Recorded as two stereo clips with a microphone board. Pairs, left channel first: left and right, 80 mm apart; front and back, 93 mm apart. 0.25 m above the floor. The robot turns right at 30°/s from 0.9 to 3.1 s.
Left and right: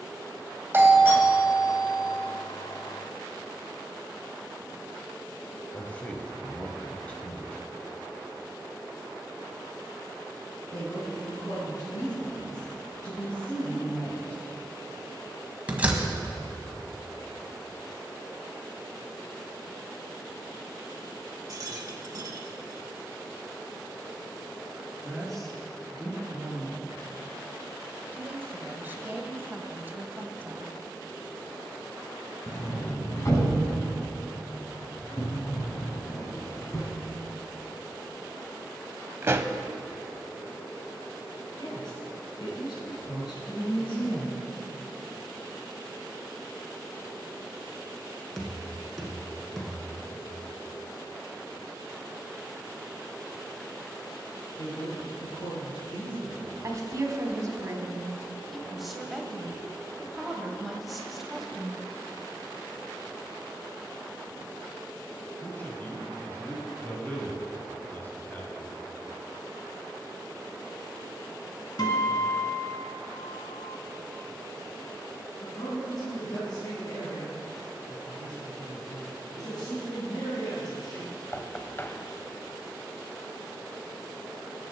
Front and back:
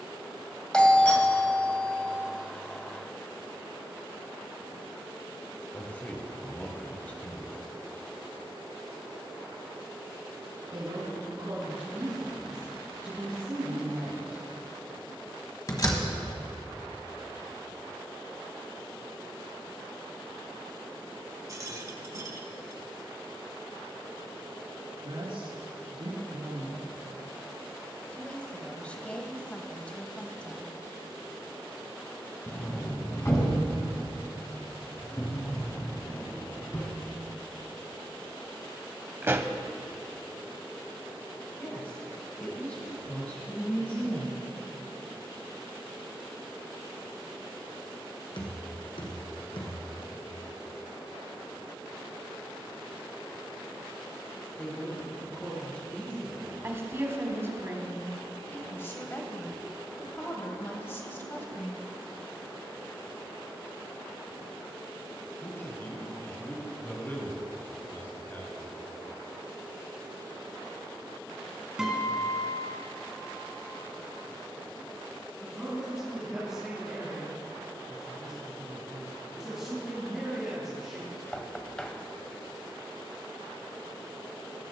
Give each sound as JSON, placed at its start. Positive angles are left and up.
{"t": 0.7, "sound": "a doorbell", "azimuth_deg": -65, "distance_m": 1.7}
{"t": 5.7, "sound": "a man speaking", "azimuth_deg": 40, "distance_m": 1.2}
{"t": 10.7, "sound": "a woman speaking", "azimuth_deg": 140, "distance_m": 3.0}
{"t": 15.7, "sound": "a door slam", "azimuth_deg": -25, "distance_m": 1.4}
{"t": 21.5, "sound": "a rattle", "azimuth_deg": -130, "distance_m": 0.7}
{"t": 25.0, "sound": "a woman speaking", "azimuth_deg": 180, "distance_m": 3.0}
{"t": 28.1, "sound": "a woman speaking", "azimuth_deg": -60, "distance_m": 1.0}
{"t": 32.5, "sound": "a sliding door", "azimuth_deg": 50, "distance_m": 1.8}
{"t": 39.2, "sound": "a pop", "azimuth_deg": -125, "distance_m": 0.5}
{"t": 41.6, "sound": "a woman speaking", "azimuth_deg": 70, "distance_m": 4.5}
{"t": 48.4, "sound": "knocking", "azimuth_deg": 5, "distance_m": 1.9}
{"t": 54.6, "sound": "a woman speaking", "azimuth_deg": 75, "distance_m": 5.0}
{"t": 56.6, "sound": "a woman speaking", "azimuth_deg": -120, "distance_m": 1.5}
{"t": 58.5, "sound": "a woman speaking", "azimuth_deg": 0, "distance_m": 1.4}
{"t": 65.4, "sound": "a man speaking", "azimuth_deg": 45, "distance_m": 1.9}
{"t": 71.8, "sound": "a guitar", "azimuth_deg": 100, "distance_m": 1.9}
{"t": 75.4, "sound": "a man speaking", "azimuth_deg": 95, "distance_m": 2.5}
{"t": 81.3, "sound": "knocking", "azimuth_deg": 70, "distance_m": 0.8}